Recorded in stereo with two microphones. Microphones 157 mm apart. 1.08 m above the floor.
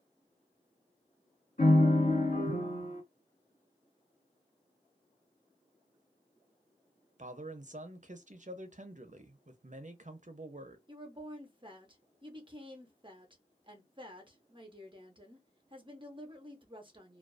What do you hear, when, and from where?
1.6 s a piano: 65° left (ahead or behind), 2 m
7.2 s a man speaking: 50° right (ahead or behind), 0.5 m
10.9 s a woman speaking: 30° right (ahead or behind), 0.7 m